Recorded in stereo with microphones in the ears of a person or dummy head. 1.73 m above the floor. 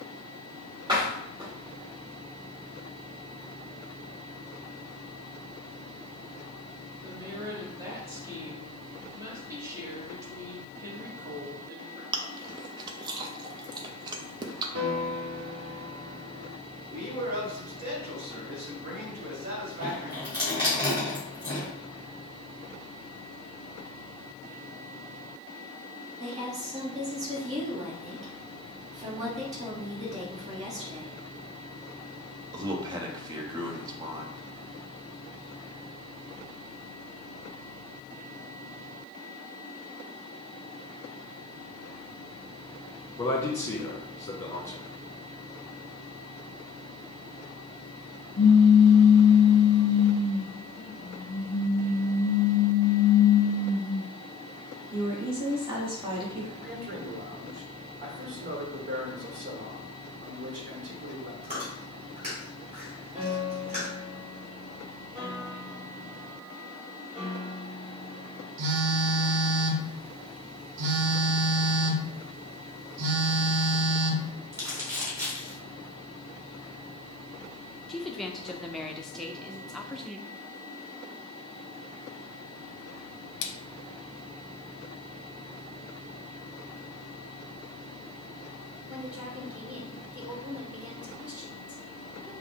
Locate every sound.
0.9 s a door slam: 20° right (ahead or behind), 2 m
7.0 s a woman speaking: 20° right (ahead or behind), 1.5 m
12.1 s chewing: 25° right (ahead or behind), 0.5 m
14.8 s a piano: 75° right (ahead or behind), 0.7 m
16.9 s a man speaking: 45° right (ahead or behind), 1.4 m
19.8 s dripping: 10° right (ahead or behind), 2 m
26.2 s a woman speaking: 35° right (ahead or behind), 1.0 m
32.5 s a man speaking: 25° right (ahead or behind), 0.8 m
43.2 s a man speaking: 20° left (ahead or behind), 1.3 m
48.4 s a pop: 35° left (ahead or behind), 1.2 m
54.9 s a woman speaking: 20° right (ahead or behind), 1.3 m
56.6 s a man speaking: 50° right (ahead or behind), 1.0 m
61.4 s chewing: 30° right (ahead or behind), 1.8 m
63.1 s a piano: 15° right (ahead or behind), 1.4 m
68.6 s a phone buzzing: 70° right (ahead or behind), 0.9 m
74.5 s crumpling: 10° right (ahead or behind), 1.2 m
77.9 s a woman speaking: 5° left (ahead or behind), 0.5 m
83.4 s a splash: 55° left (ahead or behind), 0.7 m
88.9 s a woman speaking: 10° right (ahead or behind), 1.6 m